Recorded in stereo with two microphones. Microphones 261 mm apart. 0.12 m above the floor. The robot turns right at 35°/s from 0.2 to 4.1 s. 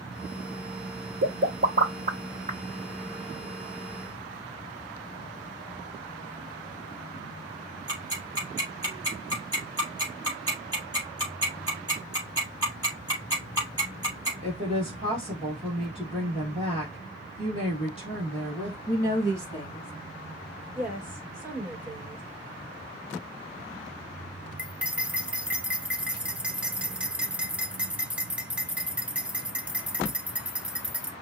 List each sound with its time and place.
1.2 s a pop: 55° right (ahead or behind), 0.7 m; by 2.6 s 30° right (ahead or behind), 0.7 m
7.9 s ticking: 15° right (ahead or behind), 3.5 m
14.4 s a woman speaking: 25° right (ahead or behind), 2.5 m
18.9 s a woman speaking: 10° right (ahead or behind), 3.5 m
20.8 s a woman speaking: 30° right (ahead or behind), 4.5 m
24.6 s cutlery clinking: 5° right (ahead or behind), 0.7 m